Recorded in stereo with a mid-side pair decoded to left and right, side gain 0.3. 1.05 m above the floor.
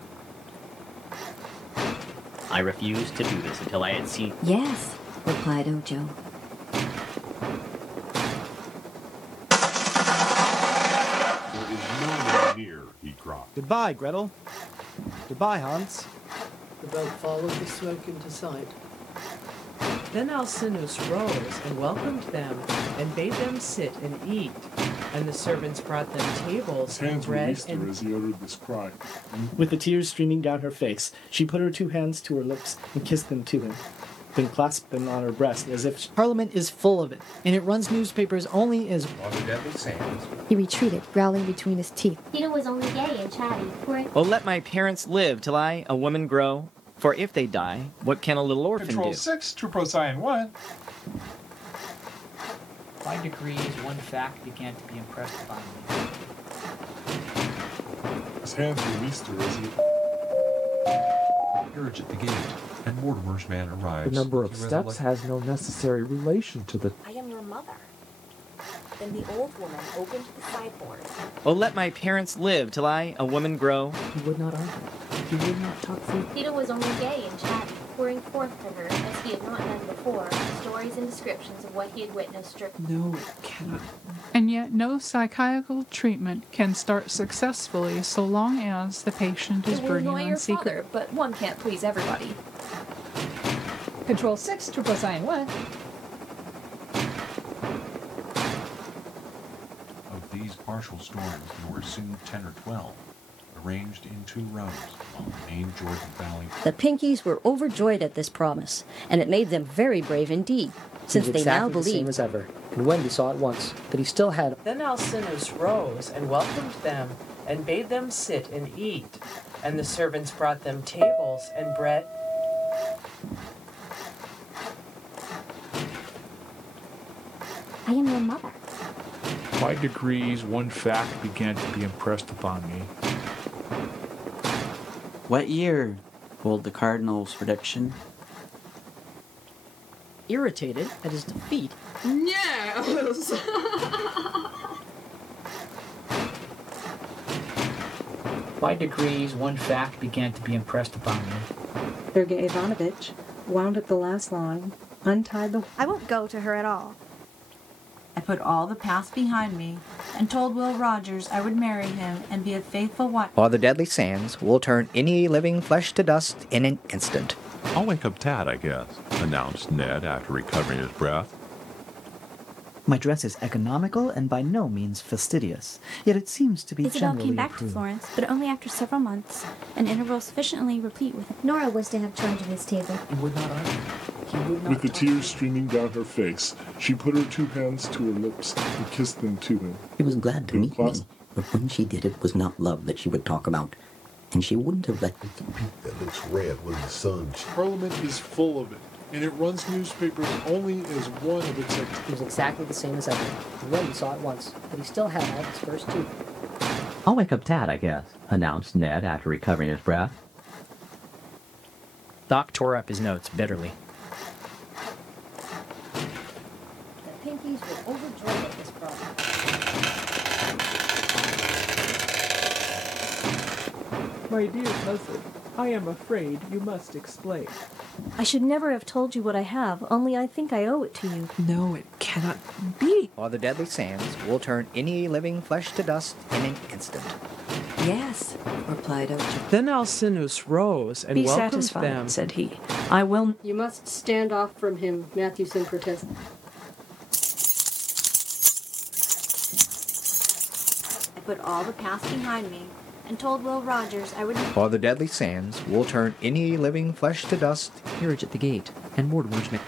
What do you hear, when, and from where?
2.5 s a man speaking: straight ahead, 1.4 m; by 4.3 s 40° left, 1.7 m
4.4 s a woman speaking: 25° left, 1.8 m
9.5 s sawing: 20° right, 1.6 m
11.5 s a man speaking: 25° left, 2.5 m
13.6 s a man speaking: 10° right, 0.7 m
16.8 s a woman speaking: 55° left, 2.0 m
20.1 s a woman speaking: 65° right, 1.5 m
26.9 s a man speaking: 35° left, 2.5 m
29.6 s a man speaking: 65° left, 1.1 m
36.2 s a man speaking: 20° right, 1.0 m
39.2 s a man speaking: 15° left, 3 m
40.5 s a woman speaking: 5° left, 0.6 m
42.3 s a woman speaking: 60° right, 2.5 m
44.1 s a man speaking: 45° right, 0.5 m
48.8 s a woman speaking: 15° left, 3 m
53.0 s a man speaking: 35° left, 2.5 m
58.4 s a man speaking: 20° left, 2.5 m
59.8 s an alarm: 15° left, 3 m
61.7 s a man speaking: 60° right, 2.5 m
64.0 s a woman speaking: 15° left, 1.1 m
67.0 s a woman speaking: 15° left, 2.5 m
71.5 s a man speaking: 10° left, 0.8 m
74.1 s a man speaking: 45° left, 1.3 m
76.3 s a woman speaking: 70° right, 2.5 m
82.8 s a woman speaking: 25° right, 1.6 m
84.3 s a woman speaking: 10° left, 0.8 m
89.7 s a woman speaking: 60° right, 1.6 m
94.1 s a woman speaking: 70° right, 0.8 m
100.1 s a man speaking: 60° left, 2 m
106.7 s a woman speaking: 40° right, 0.8 m
111.1 s a man speaking: 5° left, 1.1 m
114.7 s a woman speaking: 15° left, 2.5 m
121.0 s a piano: 15° right, 1.2 m
127.9 s a woman speaking: 20° left, 1.1 m
129.6 s a man speaking: 25° right, 1.1 m
135.3 s a man speaking: 50° left, 1.0 m
140.3 s a man speaking: 55° left, 0.8 m
142.0 s laughter: 50° left, 1.3 m
148.6 s a man speaking: 30° right, 2.0 m
152.2 s a woman speaking: 15° left, 2.5 m
155.8 s a woman speaking: 60° right, 0.6 m
158.2 s a woman speaking: 25° left, 2.5 m
163.4 s a man speaking: straight ahead, 0.5 m
167.8 s a man speaking: 20° left, 0.5 m
172.9 s a man speaking: 30° left, 1.3 m
176.8 s a woman speaking: 55° right, 0.9 m
181.4 s a woman speaking: 20° right, 1.6 m
183.1 s a man speaking: 20° left, 2.5 m
184.7 s a man speaking: 5° left, 1.7 m
190.0 s a man speaking: 5° right, 1.3 m
195.2 s a man speaking: 15° left, 2.5 m
197.6 s a man speaking: 5° right, 2 m
202.1 s a man speaking: 20° right, 1.2 m
207.1 s a man speaking: 10° right, 0.7 m
212.3 s a man speaking: 30° left, 0.6 m
217.1 s a woman speaking: 65° right, 2.5 m
219.2 s a squeak: 65° right, 2.5 m
224.3 s a woman speaking: 35° left, 1.1 m
228.2 s a woman speaking: 10° left, 1.3 m
231.4 s a woman speaking: 20° left, 0.7 m
233.2 s a man speaking: 50° right, 0.6 m
237.8 s a woman speaking: 60° left, 1.4 m
239.5 s a woman speaking: 60° right, 0.5 m
241.2 s a woman speaking: 30° left, 1.4 m
243.4 s a woman speaking: 20° left, 2.5 m
247.1 s keys jangling: 35° right, 0.6 m
251.2 s a woman speaking: 15° left, 2.5 m
254.6 s a man speaking: 65° left, 0.6 m
258.0 s a man speaking: 10° left, 0.6 m